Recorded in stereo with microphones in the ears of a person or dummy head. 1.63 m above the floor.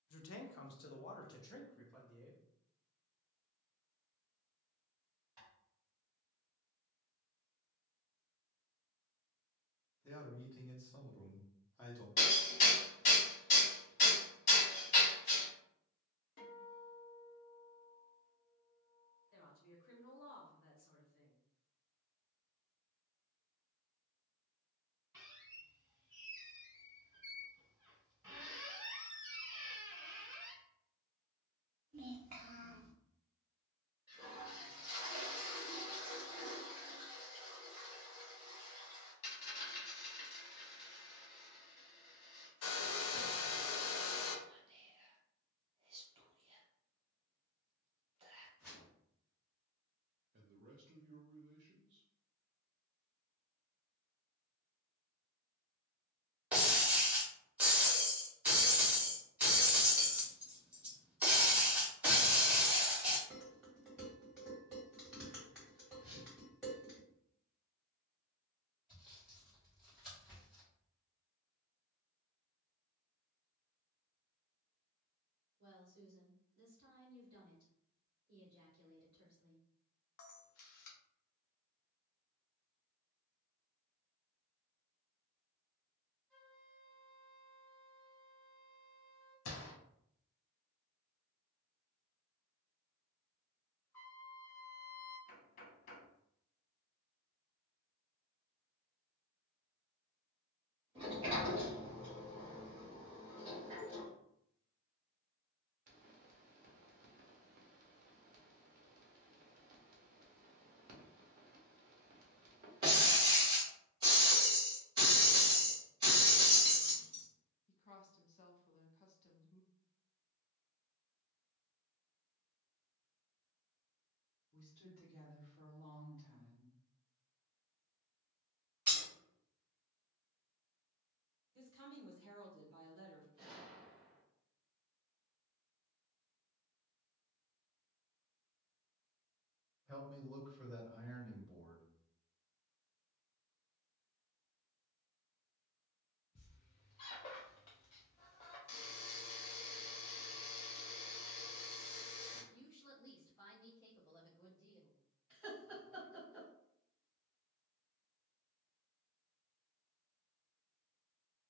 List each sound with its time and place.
0.1 s a man speaking: 85° left, 0.6 m; by 2.4 s 5° right (ahead or behind), 1.1 m
5.4 s tapping: 20° right (ahead or behind), 1.7 m
10.0 s a man speaking: 10° left (ahead or behind), 0.9 m
12.2 s hammering: 35° left (ahead or behind), 1.3 m
16.4 s a guitar: 50° left (ahead or behind), 0.8 m
19.3 s a woman speaking: 50° left (ahead or behind), 1.0 m
25.1 s a squeak: 10° right (ahead or behind), 1.7 m
31.9 s a child speaking: 40° right (ahead or behind), 0.6 m
34.1 s a toilet flushing: 5° right (ahead or behind), 1.0 m
39.2 s a dropped coin: 30° left (ahead or behind), 1.0 m
42.6 s a hair dryer: 75° left (ahead or behind), 0.6 m
44.5 s whispering: 30° right (ahead or behind), 0.9 m
48.6 s a whoosh: 5° left (ahead or behind), 1.6 m
50.3 s a man speaking: 45° right (ahead or behind), 0.5 m
56.5 s breaking glass: 10° right (ahead or behind), 0.9 m
63.3 s dishes clattering: centre (ahead or behind), 1.6 m
66.0 s a whoosh: 40° right (ahead or behind), 1.7 m
68.9 s sawing: 5° right (ahead or behind), 1.2 m
75.6 s a woman speaking: 65° right (ahead or behind), 1.2 m
80.2 s a camera shutter: 45° left (ahead or behind), 0.6 m
86.3 s a flute: 5° left (ahead or behind), 0.6 m
89.5 s a gunshot: 80° left, 0.8 m
93.9 s a trumpet: 10° left (ahead or behind), 0.7 m
95.3 s knocking: 45° left (ahead or behind), 0.8 m
101.0 s a sliding door: 25° right (ahead or behind), 1.0 m
105.9 s a pop: 55° right (ahead or behind), 0.8 m
112.8 s breaking glass: 20° right (ahead or behind), 0.9 m
117.7 s a woman speaking: 40° left (ahead or behind), 0.7 m
124.5 s a woman speaking: 45° left (ahead or behind), 0.9 m
128.9 s breaking glass: 10° right (ahead or behind), 1.1 m
131.6 s a woman speaking: 65° right (ahead or behind), 1.3 m
133.4 s a gunshot: 30° right (ahead or behind), 1.1 m
139.9 s a man speaking: centre (ahead or behind), 1.4 m
146.3 s a squeak: 25° left (ahead or behind), 0.5 m
148.7 s a buzzer: 35° left (ahead or behind), 0.7 m
152.5 s a woman speaking: 15° left (ahead or behind), 0.6 m
155.3 s laughter: centre (ahead or behind), 1.6 m